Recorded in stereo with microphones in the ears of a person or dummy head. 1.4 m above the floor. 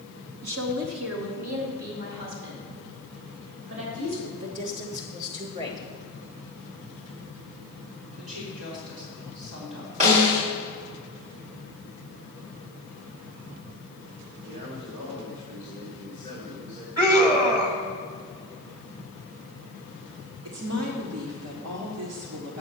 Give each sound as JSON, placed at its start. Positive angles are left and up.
{"t": 0.4, "sound": "a woman speaking", "side_deg": -70, "distance_m": 1.3}
{"t": 4.3, "sound": "a woman speaking", "side_deg": -40, "distance_m": 1.9}
{"t": 8.2, "sound": "a woman speaking", "side_deg": -75, "distance_m": 3.5}
{"t": 10.0, "sound": "a snare drum", "side_deg": -45, "distance_m": 3.0}
{"t": 14.4, "sound": "a man speaking", "side_deg": -40, "distance_m": 2.5}
{"t": 17.0, "sound": "a scream", "side_deg": -25, "distance_m": 2.0}
{"t": 20.4, "sound": "a woman speaking", "side_deg": -75, "distance_m": 1.3}